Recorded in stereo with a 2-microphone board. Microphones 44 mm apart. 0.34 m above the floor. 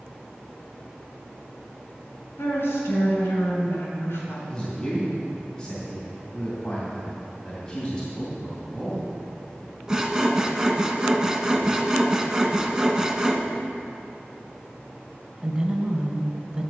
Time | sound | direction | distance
2.4 | a woman speaking | 60° left (ahead or behind) | 3 m
4.5 | a man speaking | 15° left (ahead or behind) | 2.5 m
9.9 | sawing | 15° right (ahead or behind) | 0.7 m
15.4 | a woman speaking | 25° right (ahead or behind) | 1.2 m